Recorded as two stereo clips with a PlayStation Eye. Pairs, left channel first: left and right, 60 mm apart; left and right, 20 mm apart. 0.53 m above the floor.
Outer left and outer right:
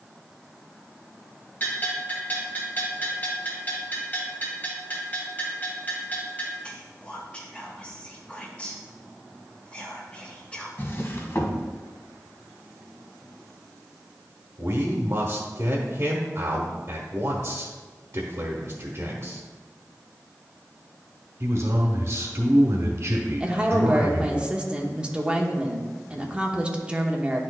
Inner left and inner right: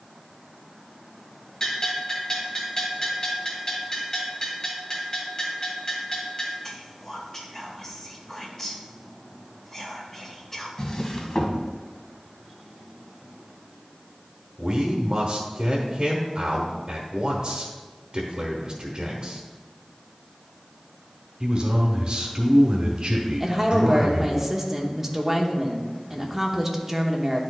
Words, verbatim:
Want to know a secret? There are many jobs. We must get him out at once, declared Mister Jenks. He was on his stool in a jiffy. At Heidelberg, my assistant, Mister Wankelman, an accomplished German-American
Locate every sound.
1.6 s a bell: 30° left (ahead or behind), 1.8 m
6.6 s whispering: 20° left (ahead or behind), 2 m
10.8 s a drawer: 40° left (ahead or behind), 1.1 m
14.6 s a man speaking: 55° right (ahead or behind), 1.1 m
21.4 s a man speaking: 50° right (ahead or behind), 1.1 m
23.4 s a woman speaking: 20° right (ahead or behind), 0.9 m